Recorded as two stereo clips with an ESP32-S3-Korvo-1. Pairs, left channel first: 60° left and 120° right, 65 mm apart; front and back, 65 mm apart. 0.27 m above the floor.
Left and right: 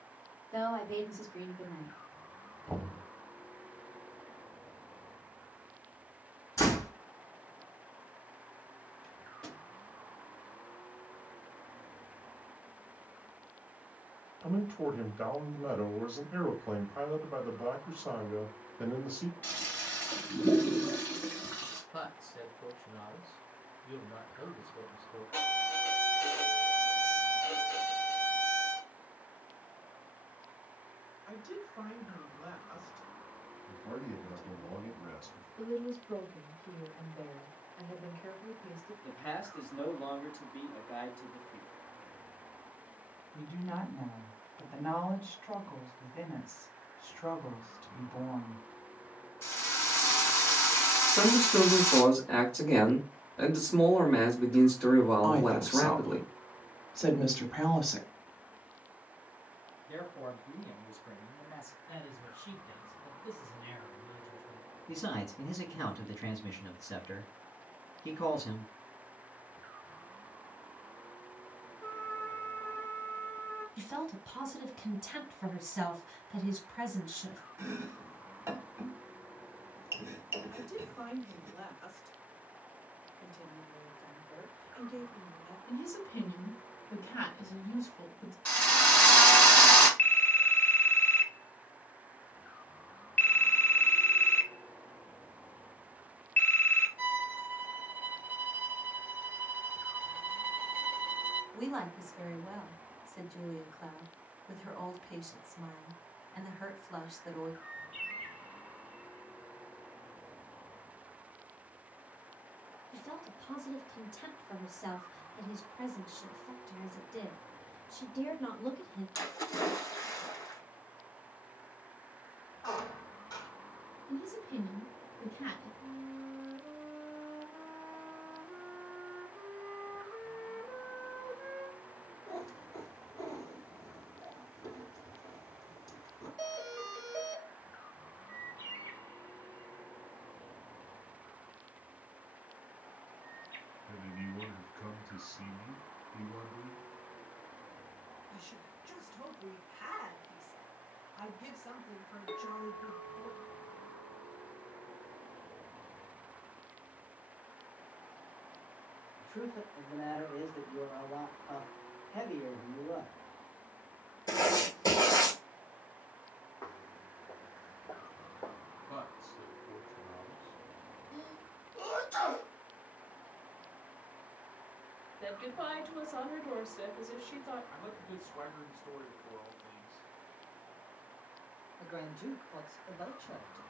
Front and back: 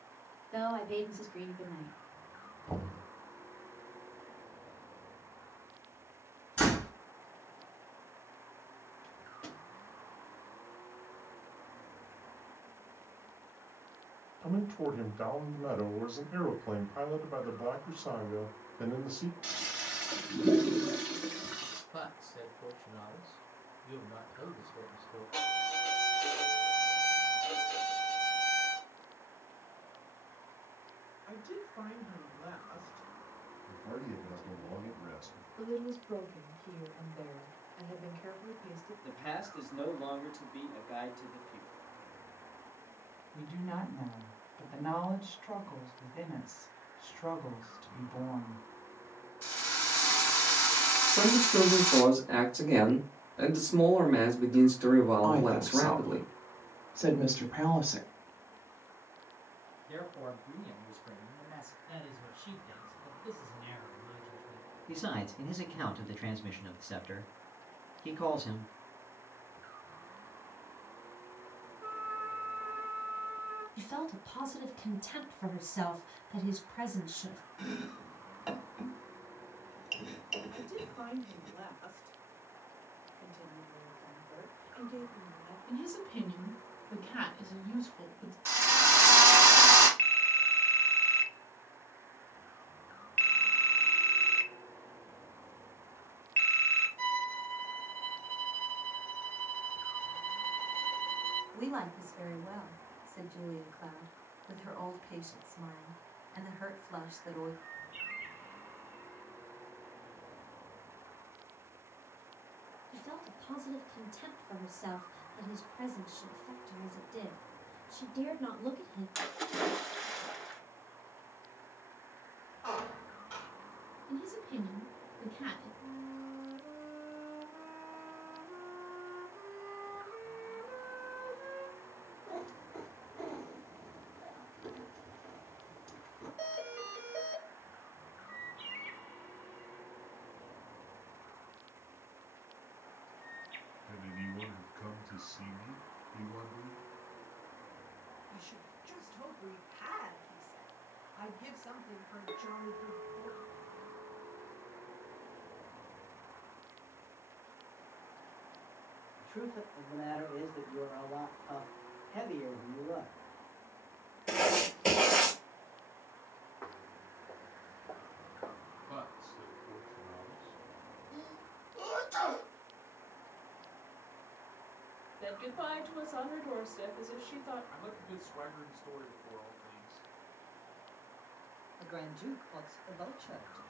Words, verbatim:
So I bade Missus Green good night. Coming toward him down the meadow was an aeroplane piloted by the Black Usanga, and in the seat... But, said Fortunatus, you have not told us what was told. I did find her at last. The party had not been long at rest. The lid was broken here and there, and had been carefully pasted. The past is no longer to be a guide to the future. We do not know, but the knowledge struggles within us, struggles to be born. Some disturbing cause acts again, and the smaller mass begins to revolve less rapidly, so, said Mister Palliser. Therefore, Brigham was bringing the message. That is what she thinks, but this is an error in my judgment. Besides, in his account of the transmission of the scepter, he calls him He felt a positive contempt for herself that his presence should have... I did find him last, continued Lord Dunford, and gave him nothing. In his opinion, the cat is a useful... We like this very well, said Julia Cloud, with her old patient smile, and the hurt flush that always... He felt a positive contempt for herself that his presence should affect her as it did. She dared not look at him. In his opinion, the cat... to see me, he wondered. I should just hope we had, he said. I'd give something for a jolly good port. The truth of the matter is that you're a lot uh, heavier than you look. But, said Fortunatus, said goodbye to us on her doorstep as if she thought... I like a good swaggering story before all things. The Grand Duke wants the vulture to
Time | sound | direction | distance
0.5 | a woman speaking | 70° left | 2 m
2.7 | knocking | straight ahead | 0.9 m
6.6 | a door slam | 65° left | 1.5 m
9.0 | a microwave | 10° right | 1.0 m
14.4 | a man speaking | 150° right | 0.9 m
19.4 | a toilet flushing | 115° left | 1.4 m
21.9 | a man speaking | 5° left | 1.4 m
25.3 | a violin | 35° left | 1.0 m
31.3 | a woman speaking | 175° left | 1.1 m
33.7 | a man speaking | 125° left | 1.0 m
35.6 | a woman speaking | 85° left | 1.0 m
39.0 | a man speaking | 65° left | 0.9 m
43.3 | a woman speaking | 40° left | 1.3 m
49.4 | a drill | 45° left | 1.4 m
51.0 | a man speaking | 125° left | 1.2 m
55.2 | a woman speaking | 150° left | 1.2 m
59.9 | a man speaking | 115° left | 2.5 m
61.9 | a man speaking | 115° left | 2.5 m
64.9 | a man speaking | 70° left | 2 m
71.8 | a trumpet | 115° left | 0.6 m
73.8 | a woman speaking | 35° right | 1.4 m
77.6 | chopping | 105° right | 0.8 m
80.5 | a woman speaking | 140° left | 1.7 m
85.7 | a woman speaking | 55° left | 1.2 m
88.5 | a drill | 130° left | 1.5 m
90.0 | a phone ringing | 30° left | 0.6 m
97.0 | a violin | 55° right | 0.7 m
101.5 | a woman speaking | 140° left | 1.8 m
107.6 | a bird | 140° left | 1.0 m
112.9 | a woman speaking | 110° left | 1.4 m
119.2 | a splash | 85° left | 0.9 m
122.6 | a squeak | 70° left | 1.7 m
124.1 | a woman speaking | 90° left | 1.5 m
125.8 | a flute | 90° left | 0.9 m
132.3 | a cat meowing | 75° left | 1.6 m
136.4 | a doorbell | 145° left | 1.6 m
138.3 | a bird | 75° left | 1.4 m
143.8 | a man speaking | 130° right | 1.3 m
148.3 | a woman speaking | 135° left | 1.1 m
152.3 | a clink | 120° left | 0.6 m
159.2 | a man speaking | 75° left | 1.6 m
164.3 | writing | 75° left | 1.0 m
166.6 | footsteps | 60° left | 0.7 m
168.9 | a man speaking | 115° left | 2.0 m
171.1 | a sneeze | 20° left | 1.1 m
175.2 | a woman speaking | straight behind | 1.6 m
177.7 | a man speaking | 25° left | 1.1 m
181.8 | a man speaking | 110° left | 1.2 m